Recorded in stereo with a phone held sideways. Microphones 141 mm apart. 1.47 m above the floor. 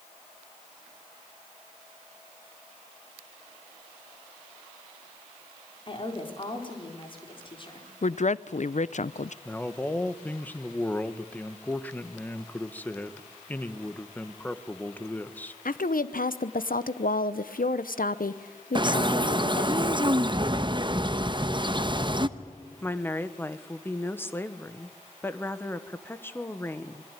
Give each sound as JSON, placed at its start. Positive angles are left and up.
{"t": 5.9, "sound": "a woman speaking", "side_deg": 40, "distance_m": 4.0}
{"t": 8.0, "sound": "a woman speaking", "side_deg": 60, "distance_m": 0.5}
{"t": 9.4, "sound": "a man speaking", "side_deg": 10, "distance_m": 1.2}
{"t": 15.7, "sound": "a woman speaking", "side_deg": 85, "distance_m": 0.9}
{"t": 18.8, "sound": "a bird", "side_deg": -35, "distance_m": 0.7}
{"t": 22.8, "sound": "a woman speaking", "side_deg": 15, "distance_m": 1.3}